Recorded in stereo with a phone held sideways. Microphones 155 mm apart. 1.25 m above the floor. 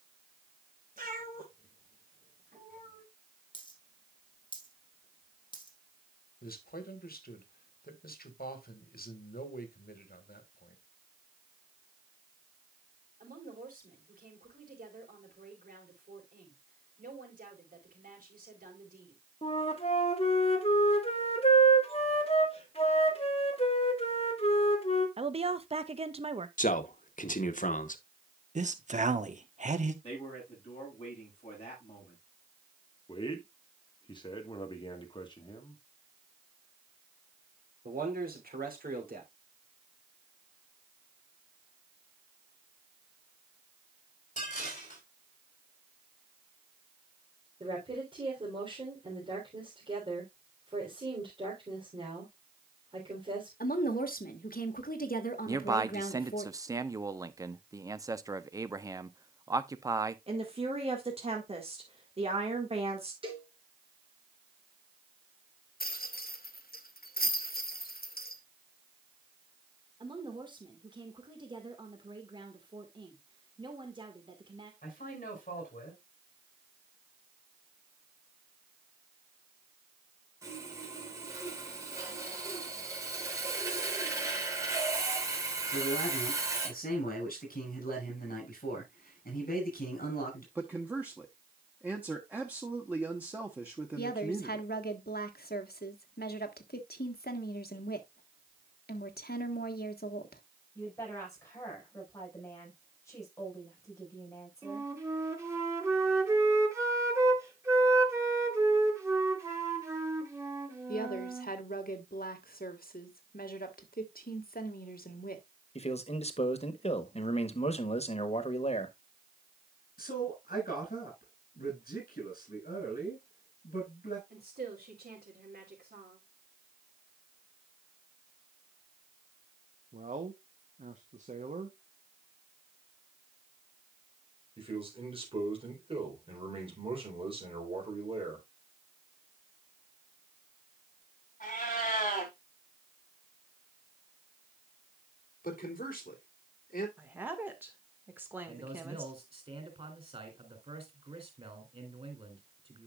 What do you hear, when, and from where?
1.0 s a cat meowing: 65° right (ahead or behind), 3 m
3.5 s a dropped coin: 30° left (ahead or behind), 2.5 m
6.4 s a man speaking: 70° left (ahead or behind), 1.5 m
13.2 s a woman speaking: 60° right (ahead or behind), 4.5 m
19.4 s a flute: 40° left (ahead or behind), 1.5 m
25.2 s a woman speaking: 40° right (ahead or behind), 0.8 m
26.6 s a man speaking: 55° left (ahead or behind), 0.9 m
28.6 s a man speaking: 50° right (ahead or behind), 1.1 m
30.0 s a man speaking: 40° left (ahead or behind), 6.5 m
33.1 s a man speaking: 30° left (ahead or behind), 1.4 m
37.9 s a man speaking: 70° right (ahead or behind), 3 m
44.4 s dishes clattering: 50° left (ahead or behind), 4 m
47.6 s a woman speaking: 35° right (ahead or behind), 3.5 m
53.6 s a woman speaking: 65° left (ahead or behind), 1.7 m
55.5 s a man speaking: 20° right (ahead or behind), 0.7 m
60.3 s a woman speaking: 40° right (ahead or behind), 1.9 m
63.2 s a cowbell: 35° right (ahead or behind), 3.5 m
65.8 s a rattle: 70° left (ahead or behind), 0.8 m
70.0 s a woman speaking: 30° right (ahead or behind), 1.7 m
74.8 s a man speaking: 60° left (ahead or behind), 5.5 m
80.4 s sawing: 20° right (ahead or behind), 4 m
85.7 s a man speaking: 65° left (ahead or behind), 6 m
90.5 s a man speaking: 10° right (ahead or behind), 0.9 m
94.0 s a woman speaking: 85° left, 1.3 m
100.8 s a woman speaking: 20° left (ahead or behind), 5 m
104.6 s a flute: 20° right (ahead or behind), 1.5 m
110.9 s a woman speaking: 70° left (ahead or behind), 1.6 m
115.8 s a man speaking: 40° left (ahead or behind), 1.0 m
120.0 s a man speaking: 65° left (ahead or behind), 6 m
124.3 s a woman speaking: 85° right, 2.5 m
129.9 s a man speaking: 50° right (ahead or behind), 0.9 m
134.6 s a man speaking: 35° right (ahead or behind), 3.5 m
141.4 s a cat meowing: 55° left (ahead or behind), 3 m
145.4 s a man speaking: 60° left (ahead or behind), 3 m
147.0 s a woman speaking: 10° right (ahead or behind), 1.6 m
148.5 s a man speaking: 40° right (ahead or behind), 3 m